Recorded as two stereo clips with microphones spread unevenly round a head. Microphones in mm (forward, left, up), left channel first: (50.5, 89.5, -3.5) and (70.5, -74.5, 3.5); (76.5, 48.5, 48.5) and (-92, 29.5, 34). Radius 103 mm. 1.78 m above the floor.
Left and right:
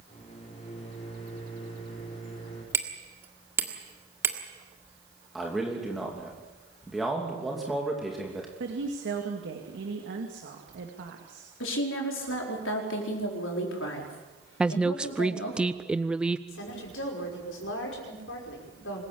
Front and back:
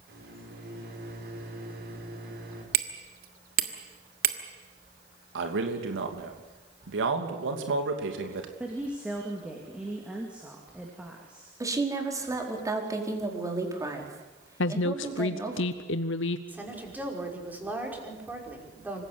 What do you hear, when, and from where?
0.1 s a microwave: 160° left, 5.5 m
2.7 s hammering: 150° right, 1.6 m
5.3 s a man speaking: 170° right, 3 m
8.6 s a woman speaking: 85° right, 2.5 m
11.6 s a woman speaking: 115° left, 5 m
14.6 s a woman speaking: straight ahead, 0.7 m
16.5 s a woman speaking: 105° left, 5.5 m